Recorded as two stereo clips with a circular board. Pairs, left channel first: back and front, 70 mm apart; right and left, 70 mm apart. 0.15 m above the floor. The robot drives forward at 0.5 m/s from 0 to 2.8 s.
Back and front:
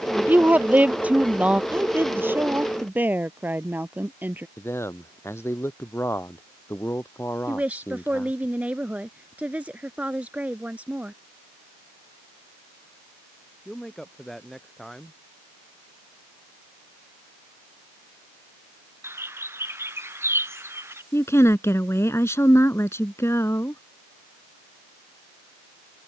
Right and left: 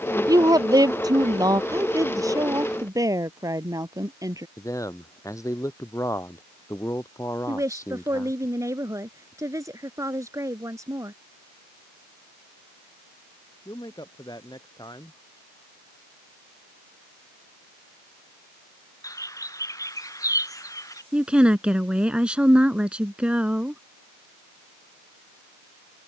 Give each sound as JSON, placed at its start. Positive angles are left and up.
{"t": 0.3, "sound": "a woman speaking", "azimuth_deg": 65}
{"t": 1.7, "sound": "a woman speaking", "azimuth_deg": 55}
{"t": 4.6, "sound": "a man speaking", "azimuth_deg": -130}
{"t": 7.5, "sound": "a woman speaking", "azimuth_deg": 65}
{"t": 13.7, "sound": "a man speaking", "azimuth_deg": -95}
{"t": 19.0, "sound": "a bird", "azimuth_deg": -55}
{"t": 21.1, "sound": "a woman speaking", "azimuth_deg": 160}